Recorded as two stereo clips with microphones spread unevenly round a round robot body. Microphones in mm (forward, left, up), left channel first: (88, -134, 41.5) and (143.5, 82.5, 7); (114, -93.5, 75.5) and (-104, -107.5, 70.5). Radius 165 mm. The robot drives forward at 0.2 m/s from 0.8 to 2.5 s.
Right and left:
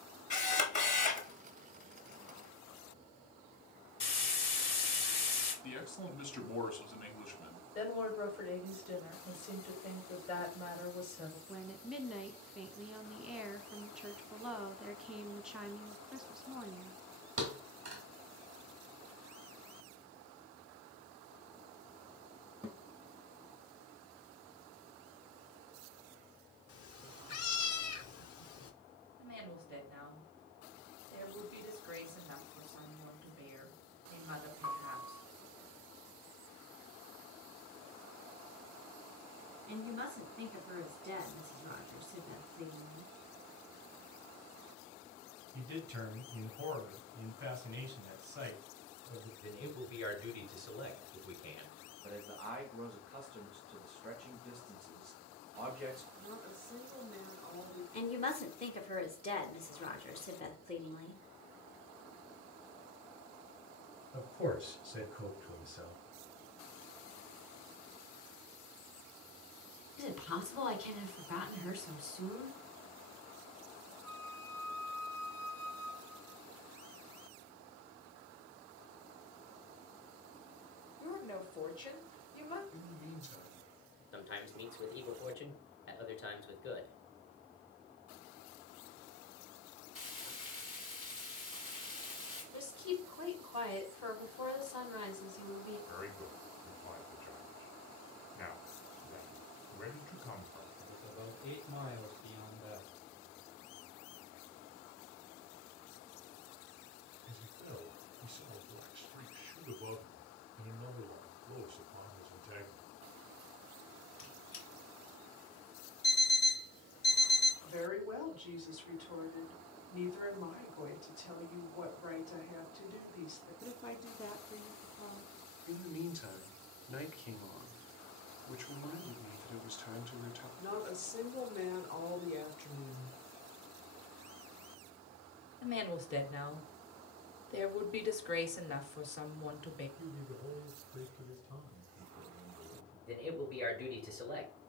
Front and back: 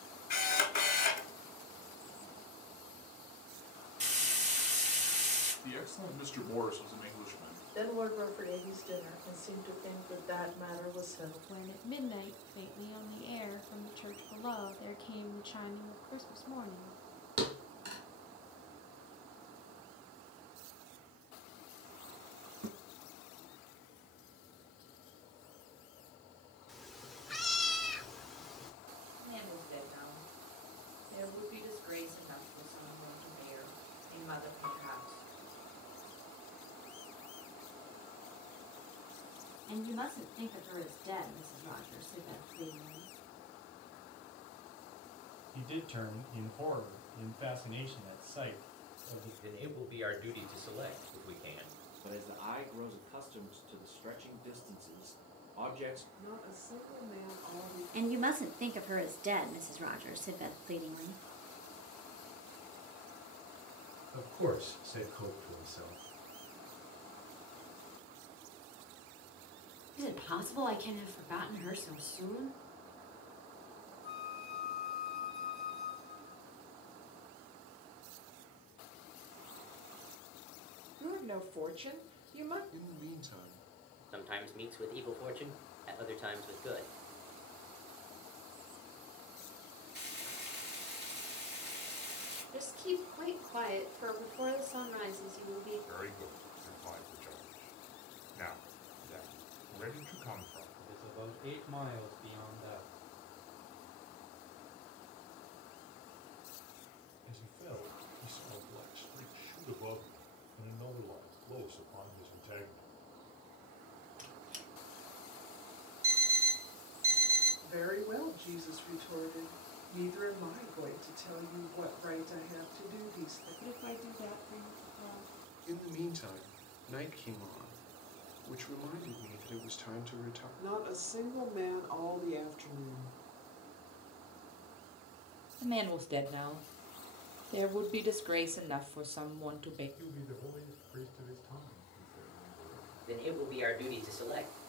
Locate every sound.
0.3 s a camera shutter: 45° right, 1.5 m; by 1.3 s 50° right, 1.4 m
4.0 s frying: 115° right, 1.4 m
5.6 s a man speaking: 65° right, 1.5 m
7.8 s a woman speaking: 100° right, 2 m
11.5 s a woman speaking: 25° left, 0.8 m
17.4 s a thud: 140° left, 0.8 m
22.6 s a thud: 155° left, 0.8 m
26.7 s a cat meowing: 85° right, 0.7 m
29.2 s a woman speaking: 160° right, 2.5 m
34.6 s a piano: 120° right, 2.5 m
39.7 s a woman speaking: 120° left, 1.5 m
45.5 s a man speaking: 130° left, 1.4 m
49.4 s a man speaking: 105° right, 2 m
52.0 s a man speaking: 155° left, 0.9 m
56.2 s a woman speaking: 165° left, 1.0 m
57.9 s a woman speaking: 165° right, 0.8 m
64.1 s a man speaking: straight behind, 1.9 m
70.0 s a woman speaking: 95° right, 2 m
74.0 s a flute: 105° right, 1.1 m
81.0 s a woman speaking: 170° right, 0.9 m
82.7 s a man speaking: 140° right, 0.9 m
84.1 s a man speaking: 95° right, 1.2 m
90.0 s frying: 135° right, 2.5 m
92.5 s a woman speaking: 125° right, 1.9 m
95.9 s a man speaking: 80° right, 2 m
100.8 s a man speaking: 125° right, 1.4 m
107.3 s a man speaking: 125° left, 1.1 m
114.2 s a squeak: 120° right, 1.5 m
116.0 s an alarm clock: 160° right, 0.9 m
117.6 s a woman speaking: 140° right, 3 m
123.6 s a woman speaking: 30° right, 1.0 m
125.7 s a man speaking: 85° right, 1.4 m
130.6 s a woman speaking: 135° right, 1.1 m
135.6 s a woman speaking: 125° right, 0.9 m
140.0 s a man speaking: 85° right, 2 m
143.1 s a man speaking: 160° right, 2.5 m